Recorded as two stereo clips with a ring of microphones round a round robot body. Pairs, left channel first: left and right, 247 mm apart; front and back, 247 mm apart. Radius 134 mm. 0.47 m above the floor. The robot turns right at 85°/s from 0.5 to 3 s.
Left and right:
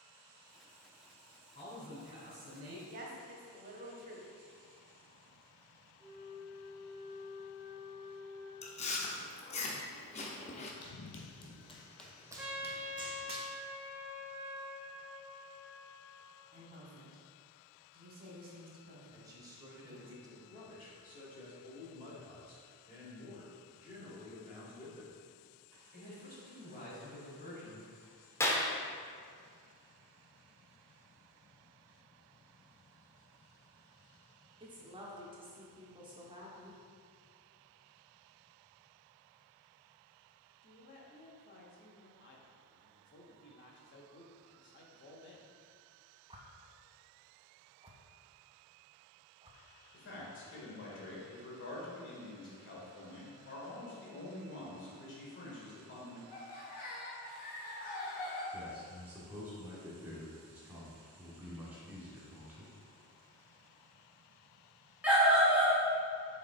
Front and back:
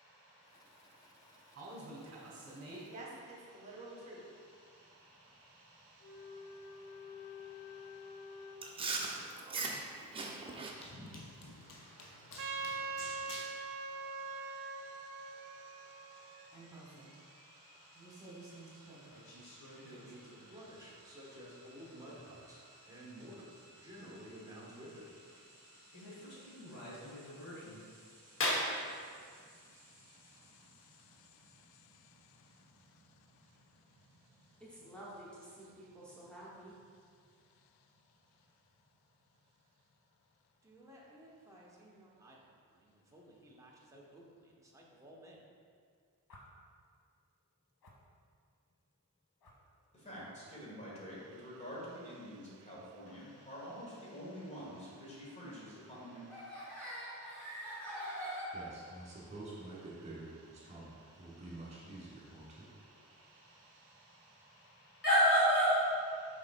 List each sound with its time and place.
1.6 s a man speaking: 155° left, 1.5 m; by 2.8 s 100° right, 1.5 m
2.9 s a woman speaking: 140° right, 0.9 m; by 4.3 s 130° right, 0.9 m
6.0 s a flute: 10° right, 0.9 m
8.6 s chewing: 130° left, 0.6 m
10.8 s running footsteps: 65° left, 1.4 m; by 13.4 s 40° right, 2.0 m
12.4 s a trumpet: 170° right, 0.7 m
16.5 s a woman speaking: 110° right, 1.2 m
19.1 s a man speaking: 15° right, 1.9 m
20.5 s a man speaking: 110° left, 1.5 m
25.9 s a man speaking: 40° left, 2 m
28.4 s a clap: 15° left, 0.9 m
34.6 s a woman speaking: 80° right, 1.0 m
40.6 s a woman speaking: 110° left, 1.1 m
42.2 s a man speaking: 105° left, 0.9 m
46.3 s a whoosh: 20° right, 0.9 m
49.9 s a man speaking: 60° left, 1.9 m
56.3 s laughter: 80° left, 1.5 m
58.5 s a man speaking: 165° right, 1.5 m
65.0 s a scream: 5° right, 1.6 m